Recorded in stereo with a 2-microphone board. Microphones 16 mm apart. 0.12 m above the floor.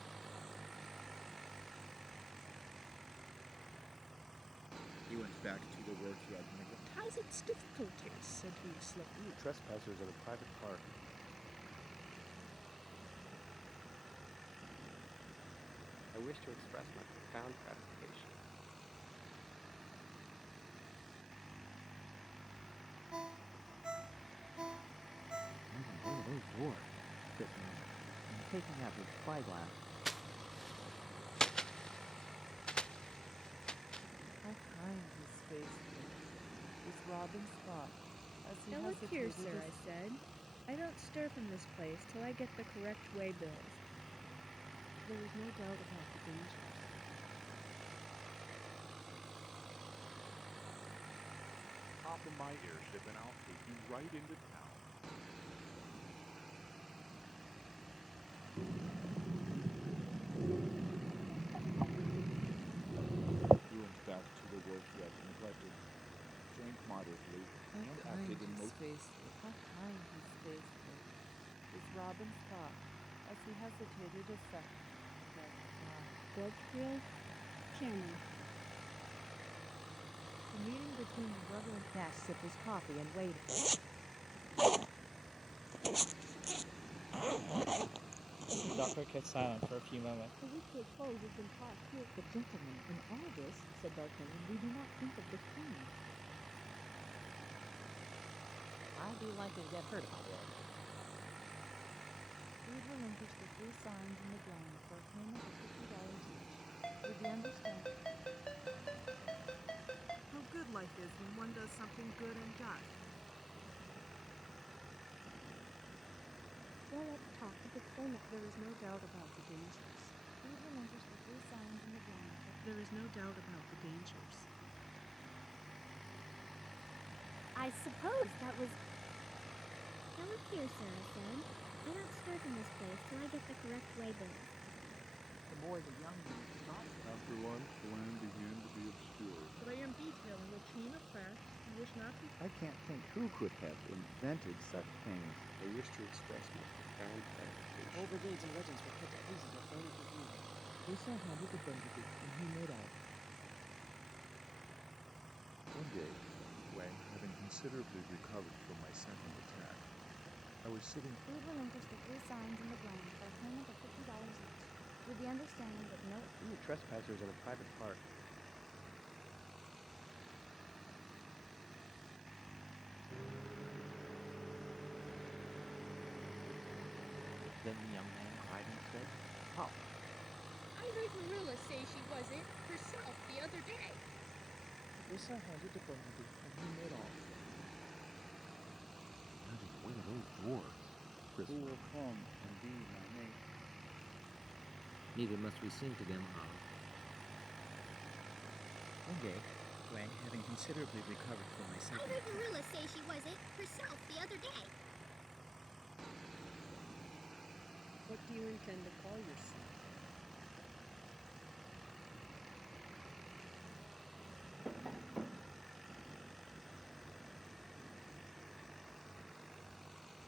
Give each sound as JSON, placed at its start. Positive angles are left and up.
{"t": 5.1, "sound": "a man speaking", "side_deg": 10}
{"t": 6.9, "sound": "a woman speaking", "side_deg": 25}
{"t": 9.2, "sound": "a man speaking", "side_deg": 20}
{"t": 16.1, "sound": "a man speaking", "side_deg": 80}
{"t": 23.1, "sound": "a ringtone", "side_deg": -65}
{"t": 25.7, "sound": "a man speaking", "side_deg": -35}
{"t": 30.1, "sound": "footsteps", "side_deg": -10}
{"t": 34.4, "sound": "a woman speaking", "side_deg": 80}
{"t": 38.7, "sound": "a woman speaking", "side_deg": -35}
{"t": 45.1, "sound": "a woman speaking", "side_deg": -15}
{"t": 52.0, "sound": "a man speaking", "side_deg": 10}
{"t": 58.6, "sound": "breathing", "side_deg": -70}
{"t": 63.7, "sound": "a man speaking", "side_deg": -50}
{"t": 67.7, "sound": "a woman speaking", "side_deg": 10}
{"t": 69.4, "sound": "a woman speaking", "side_deg": 85}
{"t": 76.3, "sound": "a woman speaking", "side_deg": 10}
{"t": 80.5, "sound": "a woman speaking", "side_deg": -45}
{"t": 81.9, "sound": "a man speaking", "side_deg": 35}
{"t": 83.5, "sound": "a zipper", "side_deg": -10}
{"t": 88.7, "sound": "a man speaking", "side_deg": -45}
{"t": 90.4, "sound": "a woman speaking", "side_deg": -75}
{"t": 92.2, "sound": "a woman speaking", "side_deg": 20}
{"t": 99.0, "sound": "a man speaking", "side_deg": 5}
{"t": 102.7, "sound": "a woman speaking", "side_deg": -60}
{"t": 106.8, "sound": "a ringtone", "side_deg": 80}
{"t": 110.3, "sound": "a woman speaking", "side_deg": 20}
{"t": 116.9, "sound": "a woman speaking", "side_deg": -35}
{"t": 118.3, "sound": "a woman speaking", "side_deg": -5}
{"t": 120.4, "sound": "a woman speaking", "side_deg": 50}
{"t": 122.6, "sound": "a woman speaking", "side_deg": 15}
{"t": 127.5, "sound": "a woman speaking", "side_deg": -15}
{"t": 130.2, "sound": "a woman speaking", "side_deg": -20}
{"t": 135.5, "sound": "a woman speaking", "side_deg": -40}
{"t": 137.1, "sound": "a man speaking", "side_deg": 35}
{"t": 139.6, "sound": "a woman speaking", "side_deg": 40}
{"t": 142.4, "sound": "a man speaking", "side_deg": 80}
{"t": 145.6, "sound": "a man speaking", "side_deg": -50}
{"t": 147.9, "sound": "a man speaking", "side_deg": -25}
{"t": 150.9, "sound": "a woman speaking", "side_deg": 30}
{"t": 155.7, "sound": "a man speaking", "side_deg": -70}
{"t": 161.3, "sound": "a woman speaking", "side_deg": -30}
{"t": 166.4, "sound": "a man speaking", "side_deg": 65}
{"t": 173.1, "sound": "a microwave", "side_deg": 50}
{"t": 177.6, "sound": "a man speaking", "side_deg": 45}
{"t": 180.8, "sound": "a woman speaking", "side_deg": -30}
{"t": 185.1, "sound": "a woman speaking", "side_deg": -15}
{"t": 189.4, "sound": "a man speaking", "side_deg": -75}
{"t": 191.5, "sound": "a man speaking", "side_deg": 20}
{"t": 195.2, "sound": "a man speaking", "side_deg": 20}
{"t": 199.1, "sound": "a man speaking", "side_deg": -45}
{"t": 201.9, "sound": "a woman speaking", "side_deg": 0}
{"t": 208.1, "sound": "a woman speaking", "side_deg": -55}
{"t": 214.7, "sound": "tapping", "side_deg": 0}